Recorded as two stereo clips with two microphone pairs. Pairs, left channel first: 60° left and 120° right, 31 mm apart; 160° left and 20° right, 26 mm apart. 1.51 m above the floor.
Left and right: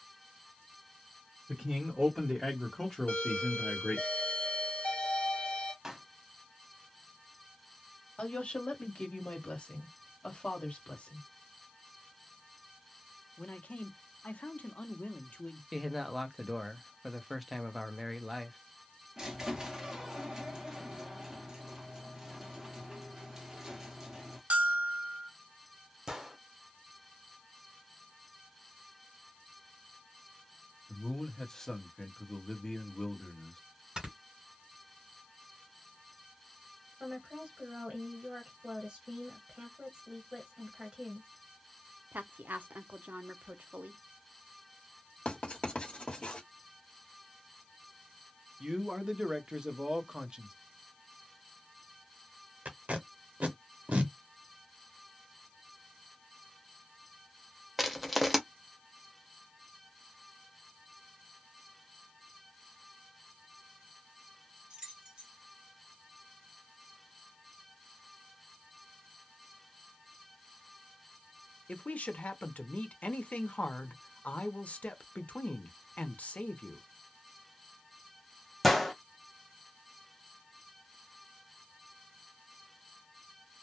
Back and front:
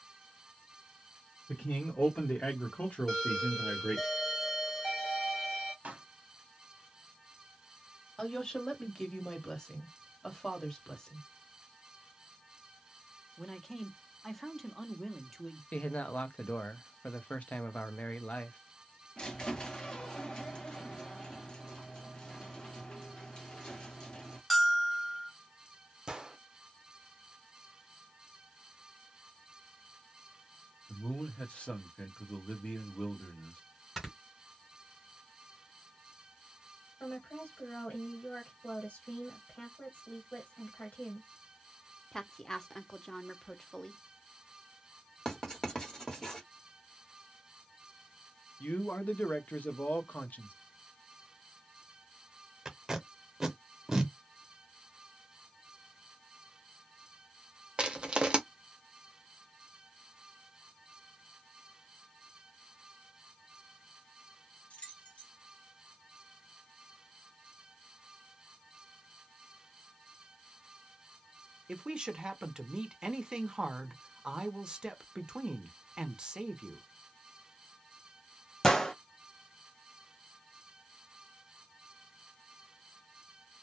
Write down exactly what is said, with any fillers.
The king opened the agricultural season by a great... Alyosha, let me give you my blessing, a father's blessing. When I came, I found him unwilling to... He had not locked the door for the first time of our married life. The moon had sunk into the Libyan wilderness. From a press bureau in New York flowed a stream of pamphlets, leaflets, and cartoons. Patsy asked Uncle John reproachfully. You are the directors of all conscience. If we should happen to meet anything hard, I will step between and save you.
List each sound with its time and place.
1.5 s a man speaking: 165° right, 1.1 m; by 4.1 s 115° left, 1.1 m
3.1 s a doorbell: 85° left, 1.0 m
5.8 s a pop: 45° right, 0.6 m
8.2 s a woman speaking: 100° left, 1.1 m
13.4 s a man speaking: 85° left, 0.7 m
15.7 s a man speaking: 160° left, 0.6 m
19.2 s a squeak: 170° right, 0.7 m
24.5 s a bell: 110° right, 0.7 m
26.1 s a gunshot: 70° right, 0.5 m
30.9 s a man speaking: 135° left, 0.8 m
34.0 s snoring: 95° right, 1.3 m
37.0 s a woman speaking: 170° right, 1.3 m
42.1 s a woman speaking: 130° right, 0.6 m
45.2 s writing: 110° left, 1.2 m
48.6 s a man speaking: 175° left, 0.6 m
52.6 s tape being pulled: 85° right, 0.7 m
57.8 s crushing: 40° right, 0.5 m
64.7 s keys jangling: 170° right, 1.3 m
71.7 s a woman speaking: 45° left, 0.6 m
78.6 s a gunshot: 155° left, 0.6 m